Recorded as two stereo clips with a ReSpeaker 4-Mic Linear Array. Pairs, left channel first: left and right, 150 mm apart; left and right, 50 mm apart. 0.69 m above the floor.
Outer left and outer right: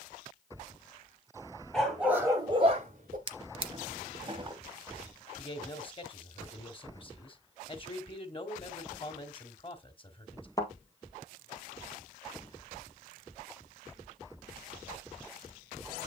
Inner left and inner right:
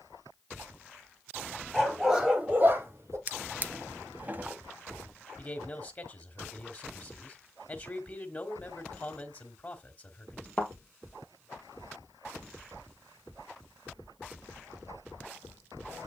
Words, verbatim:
She gave no sketches of her idiosyncrasies, and she repeated no remembered comments and profits of her continued.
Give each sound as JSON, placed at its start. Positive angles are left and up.
{"t": 1.7, "sound": "a dog barking", "side_deg": 5, "distance_m": 2.0}
{"t": 3.3, "sound": "a drawer", "side_deg": -35, "distance_m": 0.8}
{"t": 5.4, "sound": "a man speaking", "side_deg": 35, "distance_m": 1.3}
{"t": 10.6, "sound": "a thud", "side_deg": 25, "distance_m": 1.5}